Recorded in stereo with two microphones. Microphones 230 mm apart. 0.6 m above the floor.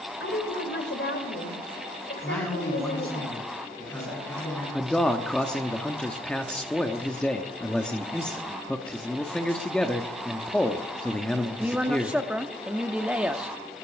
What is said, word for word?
I don't know much about him. Not only one song, because I probably... A dog crossing the hunter's path spoiled his day, unless he instantly hooked his little fingers together and pulled till the animal disappeared. You are not supper, and you delay us.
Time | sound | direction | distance
0.2 | a woman speaking | 55° left (ahead or behind) | 2.5 m
2.2 | a man speaking | 5° left (ahead or behind) | 4 m
4.7 | a man speaking | 5° left (ahead or behind) | 0.8 m
11.6 | a woman speaking | 5° right (ahead or behind) | 0.7 m